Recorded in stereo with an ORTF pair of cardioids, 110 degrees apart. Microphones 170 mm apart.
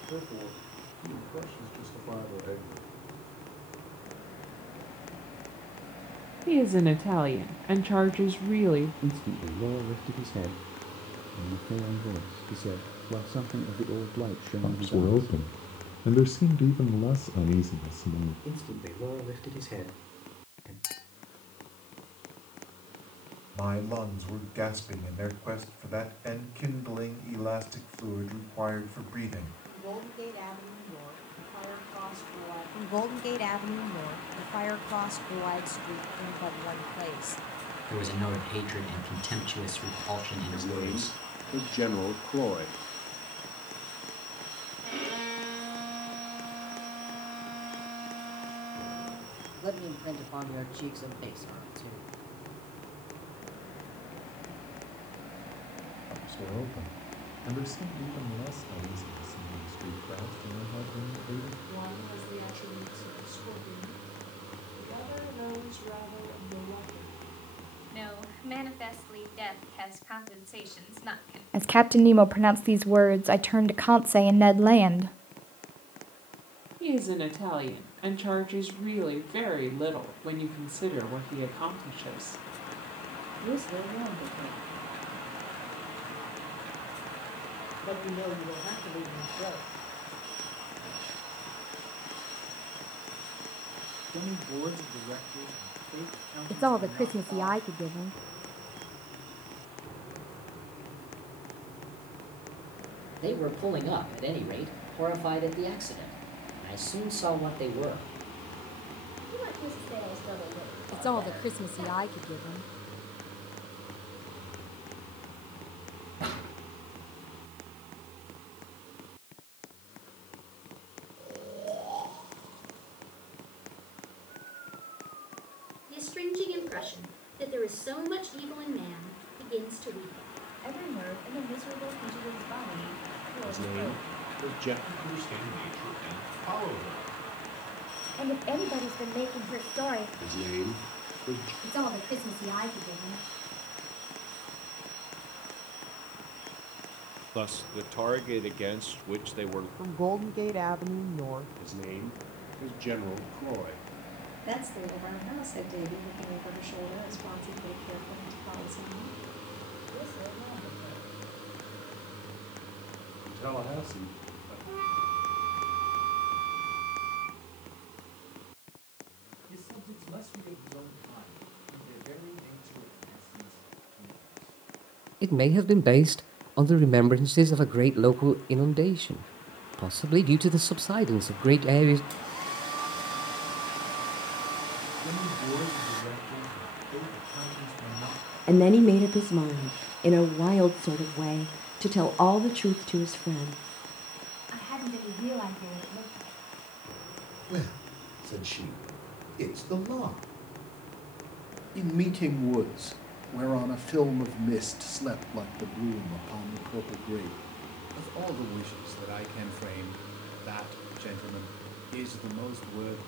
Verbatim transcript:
Therefore, the question is justifiable exit. He is an Italian, and charges really. Instantly, Laura lifted his head, and in a failing voice, he said, while something of the old light shone in his eyes. Were open, and there seemed even less uneasiness among. Instantly, Laura lifted his head. My lungs were gasping in their quest for that enkindling elastic fluid required for breathing. Golden Gate Avenue North, the fire crossed the wide. From Golden Gate Avenue North, the fire crossed the wide street in but one place. There was a note of hatred and contemptuous repulsion in his voice. Was General Croy. Let me imprint upon your cheeks a base or two. Were open, and there seemed even less uneasiness in the street crowds than there had been the day before. One has the attributes of the scorpion, the other knows rather of the leopard. No, manifestly death has compensations, not compensations. As Captain Nemo pronounced these words, I turned to Conseil and Ned Land. He is an Italian, and charges really very little when you consider what he accomplishes. Yes, they're wonderful. But you know you will have to leave him so. Any boards of directors and fake It's all the Christmassy I could give him. They were pulling up, at any rate, horrified at the accident. I soon saw what they were. It's all the Christmassy I could give him. Impression that there is so much evil in man begins to weaken. Every nerve in the miserable fugitive's body feels pain. Does Jeff understand nature and follow her? And if anybody's been making her sorry, his name was it's all the Christmassy I could give him. Thus, the target against which they were from Golden Gate Avenue North. His name was General Croy. That's the little brown house, said Davy, looking over her shoulder as Flossie very careful to follow him. Yes, they're wonderful. Tallahassee. His subjects must be of his own kind, in their very nature and essence. It may have been based on the remembrances of a great local inundation, possibly due to the subsidence of great areas. And then he made up his mind, in a wild sort of way, to tell all the truth to his friend. I hadn't any real idea what it looked like. Well, said she, it's the law. In Meeting Woods, whereon a film of mist slept like the bloom upon the purple grape, of all the wishes that I can frame, that, gentlemen, is the most worthy.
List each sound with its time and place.
0.1 s a man speaking: 45° right, 5 m
6.5 s a woman speaking: 10° right, 0.7 m
9.0 s a man speaking: 25° right, 1.0 m
14.6 s a man speaking: 40° left, 1.0 m
18.4 s a man speaking: 5° right, 4 m
20.8 s a clink: 65° left, 1.0 m
23.5 s a man speaking: 15° right, 5 m
29.6 s a woman speaking: 25° right, 3.5 m
32.7 s a woman speaking: 55° left, 1.3 m
37.9 s a man speaking: 5° left, 4 m
40.5 s a man speaking: 25° left, 1.9 m
44.8 s a violin: 60° right, 7 m
49.6 s a man speaking: 25° right, 2.5 m
56.1 s a man speaking: 20° left, 3 m
61.7 s a woman speaking: 55° right, 6.5 m
67.9 s a woman speaking: straight ahead, 4 m
71.5 s a woman speaking: 10° right, 0.7 m
76.8 s a woman speaking: 30° right, 3 m
83.4 s a woman speaking: 55° right, 2 m
87.8 s a woman speaking: 40° left, 2 m
94.1 s a man speaking: 50° right, 2.5 m
96.5 s a woman speaking: 10° right, 0.6 m
103.2 s a man speaking: 60° right, 5 m
109.3 s a woman speaking: 35° right, 6.5 m
110.9 s a woman speaking: 25° left, 0.7 m
116.2 s footsteps: 65° right, 8.5 m
121.2 s snoring: 60° right, 7.5 m
125.9 s a woman speaking: 10° right, 7 m
130.6 s a woman speaking: 5° right, 5 m
133.4 s a man speaking: 40° right, 2.5 m
134.9 s a man speaking: 60° right, 7.5 m
138.2 s a woman speaking: 10° left, 3 m
140.2 s a man speaking: 10° left, 2.5 m
141.6 s a woman speaking: 65° right, 6 m
147.3 s a man speaking: 50° right, 0.9 m
149.8 s a woman speaking: 25° right, 0.5 m
151.6 s a man speaking: 55° right, 2.5 m
154.4 s a woman speaking: 50° right, 4 m
159.9 s a woman speaking: 65° right, 8.5 m
163.3 s a man speaking: 30° right, 5.5 m
164.7 s a flute: 65° right, 0.8 m
169.5 s a man speaking: 65° right, 7.5 m
175.2 s a man speaking: 30° right, 0.6 m
182.1 s a hair dryer: 30° right, 4 m
185.0 s a man speaking: 65° right, 8 m
188.5 s a woman speaking: 5° left, 1.1 m
194.5 s a woman speaking: 50° right, 7.5 m
197.5 s a man speaking: 65° right, 4 m
201.8 s a man speaking: straight ahead, 2.5 m
208.0 s a man speaking: 65° right, 2 m